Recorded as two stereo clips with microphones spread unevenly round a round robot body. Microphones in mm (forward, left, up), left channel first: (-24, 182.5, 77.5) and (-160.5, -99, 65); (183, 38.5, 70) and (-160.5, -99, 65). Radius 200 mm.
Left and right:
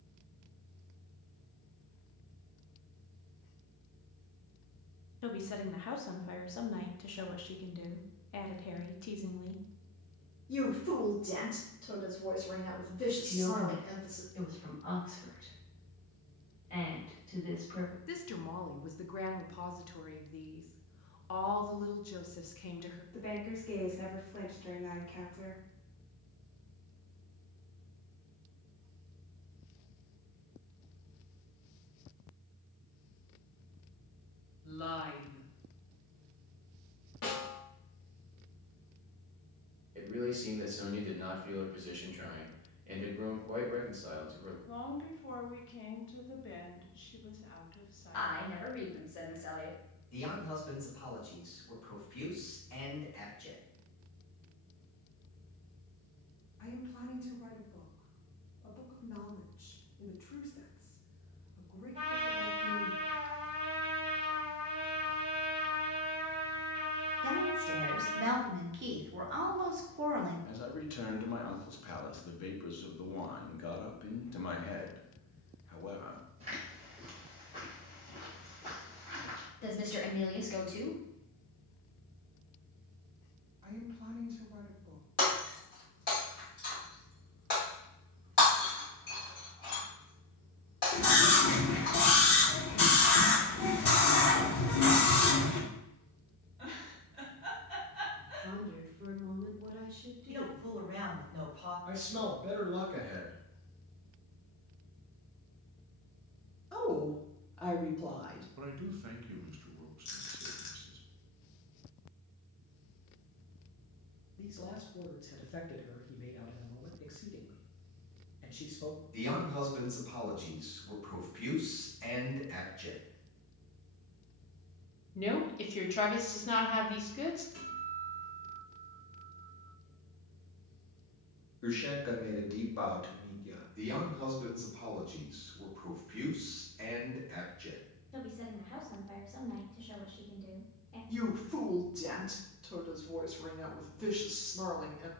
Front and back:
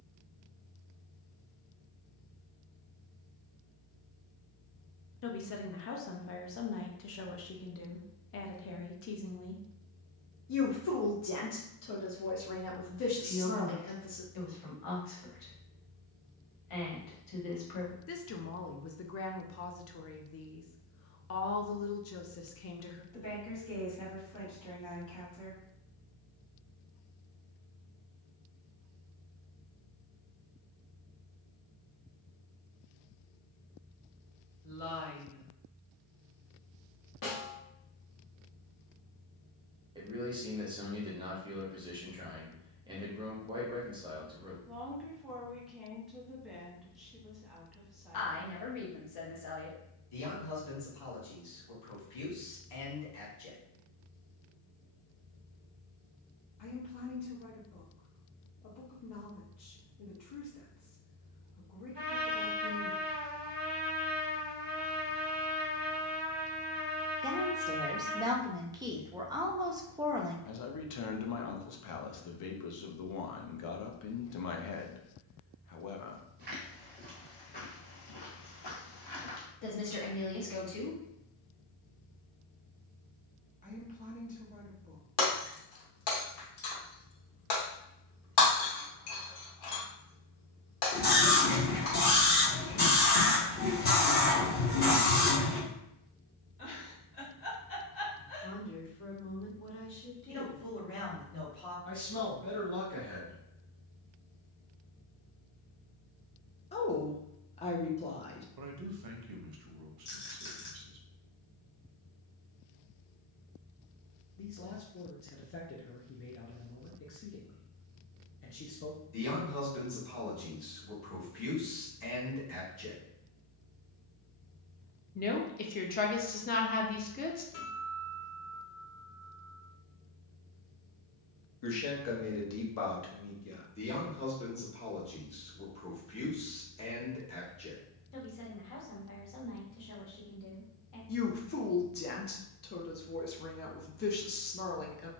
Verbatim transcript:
He'll be setting the house on fire some night to show what she can do, added Harry teasingly. You fool, Dent! Toto's voice rang out with vicious, snarling emphasis. It was from Oxford. And to this purpose. Sister Molly was the grand repository of these. All the little Josephs came to her. The banker's gaze never flinched during that encounter. Line. It really seemed that Sonia did not feel her position trying, and had grown quite reconciled to her. Long before we came to the bend, she was out of sight. I never read them, said Miss Elliot. The young husband's apologies were profuse and abject. I am planning to write a book. A book of knowledge, in the true sense. A great book about me. Downstairs, Malcolm and Keith were almost quarreling. As I returned to my uncle's palace, the vapors of the wine got up into my head. However... Does Mister Emilius go too? I am planning to write a book. Pondered for a moment what I should do. You don't fool around with no pot. I smell better luck ahead. Oh, I replied. But I do thank you, Mister Robeson. These last words had affected her, he made out in a moment, exceedingly. And she spoke. The young husband's apologies were profuse and abject. Note, if your druggist does not have these goods. Bruschetta made a deep bow to Amicia. The young husband's apologies were profuse and abject. He'll be setting the house on fire some night to show what she can do. You fool, Dent! Toto's voice rang out with vicious, snarling emphasis.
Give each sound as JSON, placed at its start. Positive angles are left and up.
{"t": 5.2, "sound": "a woman speaking", "azimuth_deg": 65, "distance_m": 0.6}
{"t": 10.5, "sound": "a woman speaking", "azimuth_deg": 10, "distance_m": 0.7}
{"t": 13.2, "sound": "a woman speaking", "azimuth_deg": -5, "distance_m": 1.3}
{"t": 18.1, "sound": "a woman speaking", "azimuth_deg": 55, "distance_m": 0.5}
{"t": 23.1, "sound": "a woman speaking", "azimuth_deg": 45, "distance_m": 1.6}
{"t": 34.6, "sound": "a woman speaking", "azimuth_deg": 105, "distance_m": 1.2}
{"t": 37.2, "sound": "a snare drum", "azimuth_deg": 45, "distance_m": 1.1}
{"t": 40.0, "sound": "a man speaking", "azimuth_deg": -100, "distance_m": 1.0}
{"t": 44.7, "sound": "a woman speaking", "azimuth_deg": 115, "distance_m": 0.9}
{"t": 48.1, "sound": "a woman speaking", "azimuth_deg": 50, "distance_m": 0.9}
{"t": 50.1, "sound": "a man speaking", "azimuth_deg": 25, "distance_m": 1.6}
{"t": 56.6, "sound": "a woman speaking", "azimuth_deg": 40, "distance_m": 0.9}
{"t": 62.0, "sound": "a trumpet", "azimuth_deg": -155, "distance_m": 1.1}
{"t": 67.2, "sound": "a woman speaking", "azimuth_deg": -85, "distance_m": 0.6}
{"t": 70.5, "sound": "a man speaking", "azimuth_deg": 40, "distance_m": 0.6}
{"t": 76.4, "sound": "footsteps", "azimuth_deg": -165, "distance_m": 0.7}
{"t": 79.6, "sound": "a woman speaking", "azimuth_deg": 35, "distance_m": 1.1}
{"t": 83.6, "sound": "a woman speaking", "azimuth_deg": -45, "distance_m": 1.1}
{"t": 85.2, "sound": "breaking glass", "azimuth_deg": 0, "distance_m": 1.0}
{"t": 90.9, "sound": "a scream", "azimuth_deg": 75, "distance_m": 1.0}
{"t": 96.6, "sound": "a giggle", "azimuth_deg": -25, "distance_m": 1.4}
{"t": 98.2, "sound": "a woman speaking", "azimuth_deg": -40, "distance_m": 1.2}
{"t": 100.3, "sound": "a man speaking", "azimuth_deg": -35, "distance_m": 1.4}
{"t": 101.8, "sound": "a man speaking", "azimuth_deg": -55, "distance_m": 1.8}
{"t": 106.7, "sound": "a woman speaking", "azimuth_deg": -25, "distance_m": 0.6}
{"t": 108.6, "sound": "a man speaking", "azimuth_deg": -140, "distance_m": 0.7}
{"t": 110.0, "sound": "a rattle", "azimuth_deg": 80, "distance_m": 0.9}
{"t": 114.4, "sound": "a man speaking", "azimuth_deg": 55, "distance_m": 0.5}
{"t": 119.1, "sound": "a man speaking", "azimuth_deg": 25, "distance_m": 1.8}
{"t": 125.2, "sound": "a woman speaking", "azimuth_deg": 35, "distance_m": 0.5}
{"t": 127.5, "sound": "a guitar", "azimuth_deg": -45, "distance_m": 1.4}
{"t": 131.6, "sound": "a man speaking", "azimuth_deg": 35, "distance_m": 0.9}
{"t": 133.8, "sound": "a man speaking", "azimuth_deg": -50, "distance_m": 1.3}
{"t": 138.1, "sound": "a woman speaking", "azimuth_deg": -5, "distance_m": 1.2}
{"t": 141.1, "sound": "a woman speaking", "azimuth_deg": -30, "distance_m": 0.6}